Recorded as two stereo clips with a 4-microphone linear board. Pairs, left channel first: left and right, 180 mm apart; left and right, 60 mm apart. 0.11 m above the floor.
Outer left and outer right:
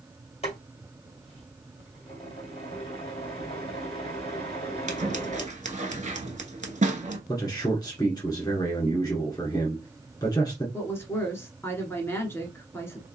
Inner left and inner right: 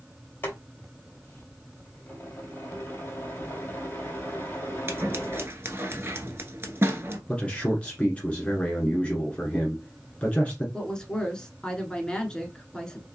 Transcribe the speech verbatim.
What a short speech was very unusual for him, but just that... What was worse, either by magic, by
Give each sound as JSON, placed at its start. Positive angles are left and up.
{"t": 0.4, "sound": "boiling", "side_deg": 35, "distance_m": 2.0}
{"t": 4.9, "sound": "scissors", "side_deg": -40, "distance_m": 0.8}
{"t": 7.3, "sound": "a man speaking", "side_deg": 20, "distance_m": 1.7}
{"t": 10.7, "sound": "a woman speaking", "side_deg": 15, "distance_m": 1.2}